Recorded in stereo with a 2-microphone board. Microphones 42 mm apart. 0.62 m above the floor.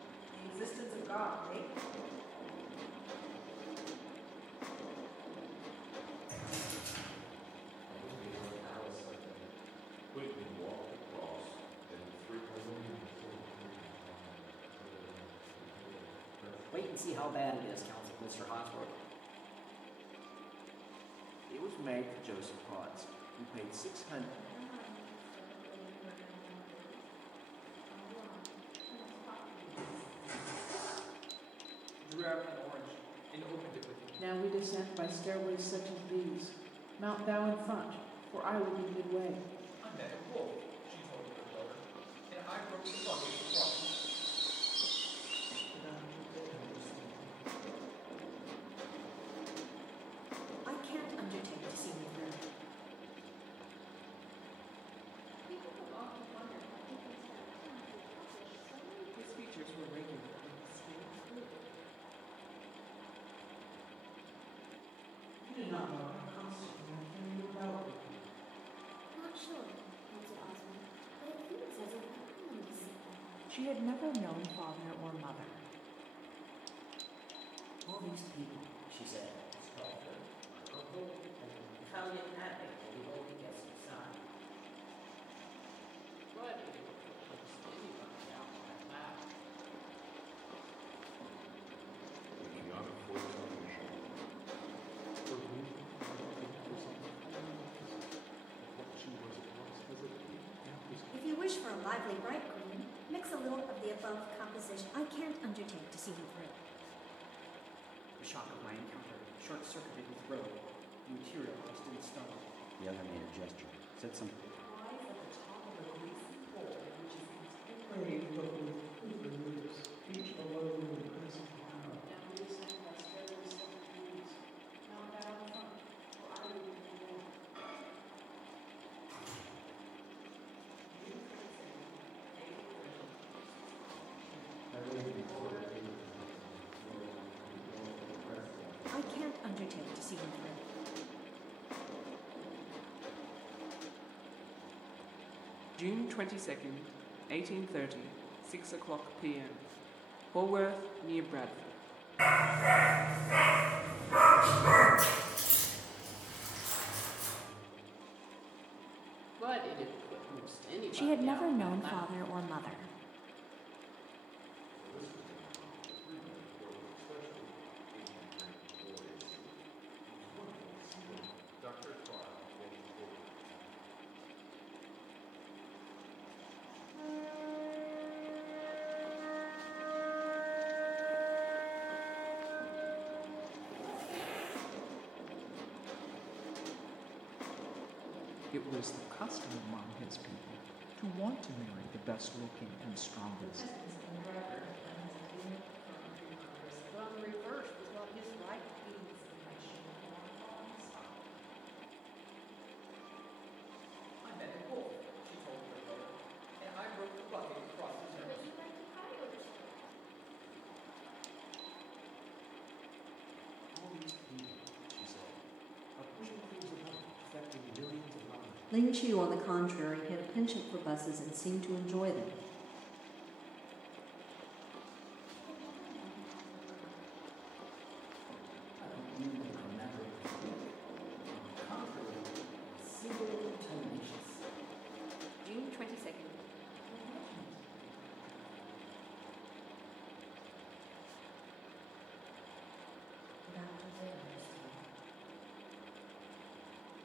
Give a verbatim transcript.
the existence of God, right? Quickly walked across and three Wait and see how bad it is, Council Mister Hosbrook. It was married to Joseph Potts, who paid six hundred. Drew out an orange and opened it with him. Now we descend by stairways such as these. Mount thou in front, for I will be midway. I met a wolf, she told her daughter, and I broke the bucket across. I can't undertake to see me through. People have often wondered how Dickens had time to accomplish so many. His features were regular and distinct. You did not know how constantly I carried you about with me. Not sure, answered Osmond, but it feels as if I only see them. She had never known father or mother. All these people, she said, Stalker, my uncle, and the Italian advocate will be holding guests inside. But it was anybody out like that. When you got it for television. For me, I think for something. She was If you wish for a lively bridegroom, mix a little of the above composition. I can't undertake to see you through. The shock of my encounter short-circuited his robe, the material just in stone. The other made a gesture, said something. Eyes at the top of a greasy pole, which is engraved but with quiver leaves, each below the crimson cloud. Now we descend by stairways seven degrees. Mount down in front, for I will be alone. I can't undertake to see him through. June twenty-second, eighteen thirty, six o'clock p m Haworth, near Bradford. But it had put most anybody. She had never known father or mother. It was the custom among his people to want to marry the best looking and strongest. Well, the reverse was not his right. I met a wolf, she told her brother, and I broke the bucket across his nose. But you like the coyotes? All these people, she said, are pushing things along, affecting millions of lives. Ling Chu, on the contrary, had a penchant for buses and seemed to enjoy them. I don't mean them a matter of speak. On the contrary, singularly tenacious. June twenty-second. Now,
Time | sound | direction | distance
0.3 | a woman speaking | 50° left (ahead or behind) | 3.5 m
6.3 | a drawer | 70° left (ahead or behind) | 3 m
7.9 | a man speaking | 30° right (ahead or behind) | 4.5 m
10.1 | a man speaking | 15° left (ahead or behind) | 1.7 m
12.5 | a man speaking | 40° left (ahead or behind) | 5 m
16.7 | a man speaking | 50° left (ahead or behind) | 1.1 m
21.5 | a man speaking | 20° right (ahead or behind) | 1.2 m
24.4 | a woman speaking | 30° left (ahead or behind) | 2.5 m
29.7 | crushing | 75° left (ahead or behind) | 2.5 m
32.0 | a man speaking | 35° right (ahead or behind) | 1.8 m
34.2 | a woman speaking | 45° right (ahead or behind) | 1.0 m
39.8 | a man speaking | 30° left (ahead or behind) | 2.5 m
42.9 | a bird | 20° left (ahead or behind) | 1.5 m
45.7 | a woman speaking | 70° left (ahead or behind) | 2 m
50.6 | a woman speaking | 40° right (ahead or behind) | 1.7 m
55.5 | a woman speaking | 5° right (ahead or behind) | 1.3 m
59.2 | a woman speaking | 35° left (ahead or behind) | 1.2 m
65.5 | a woman speaking | 15° right (ahead or behind) | 3.5 m
69.1 | a woman speaking | 20° right (ahead or behind) | 1.3 m
73.5 | a woman speaking | 30° right (ahead or behind) | 0.8 m
77.9 | a man speaking | 50° right (ahead or behind) | 2 m
79.5 | a man speaking | 50° left (ahead or behind) | 2.5 m
86.3 | a woman speaking | 10° right (ahead or behind) | 2 m
92.4 | a man speaking | 40° right (ahead or behind) | 1.2 m
95.3 | a man speaking | 40° left (ahead or behind) | 1.2 m
101.1 | a woman speaking | 15° left (ahead or behind) | 1.6 m
104.9 | a woman speaking | 5° right (ahead or behind) | 0.5 m
108.2 | a man speaking | 25° right (ahead or behind) | 1.2 m
112.8 | a man speaking | 25° right (ahead or behind) | 0.8 m
114.4 | a woman speaking | 35° left (ahead or behind) | 3.5 m
117.9 | a woman speaking | 20° left (ahead or behind) | 4 m
122.0 | a woman speaking | 15° right (ahead or behind) | 4 m
127.5 | a microwave | 20° right (ahead or behind) | 5.5 m
130.9 | a woman speaking | 60° left (ahead or behind) | 4 m
134.7 | a man speaking | 10° left (ahead or behind) | 5 m
138.9 | a woman speaking | 15° right (ahead or behind) | 0.6 m
145.8 | a woman speaking | centre (ahead or behind) | 0.6 m
152.2 | a dog barking | 20° left (ahead or behind) | 4 m
155.0 | keys jangling | 5° left (ahead or behind) | 5 m
159.4 | a woman speaking | 35° right (ahead or behind) | 1.3 m
160.9 | a woman speaking | 5° right (ahead or behind) | 0.6 m
164.8 | a man speaking | 55° right (ahead or behind) | 3 m
171.6 | a man speaking | 15° right (ahead or behind) | 1.8 m
176.9 | a flute | 85° right | 1.5 m
183.6 | a zipper | 20° right (ahead or behind) | 1.0 m
188.5 | a woman speaking | 25° left (ahead or behind) | 0.6 m
193.4 | a woman speaking | 5° right (ahead or behind) | 5.5 m
196.9 | a woman speaking | 20° right (ahead or behind) | 1.1 m
198.8 | a woman speaking | 35° right (ahead or behind) | 4.5 m
204.2 | a man speaking | 70° right (ahead or behind) | 3.5 m
208.2 | a woman speaking | 60° left (ahead or behind) | 2 m
213.7 | a man speaking | 25° left (ahead or behind) | 1.6 m
218.7 | a woman speaking | 15° left (ahead or behind) | 0.7 m
225.3 | a woman speaking | 50° left (ahead or behind) | 4 m
228.8 | a man speaking | 50° left (ahead or behind) | 3.5 m
235.4 | a woman speaking | 20° right (ahead or behind) | 1.0 m
236.9 | a woman speaking | 75° right (ahead or behind) | 3.5 m
243.5 | a woman speaking | 55° right (ahead or behind) | 2 m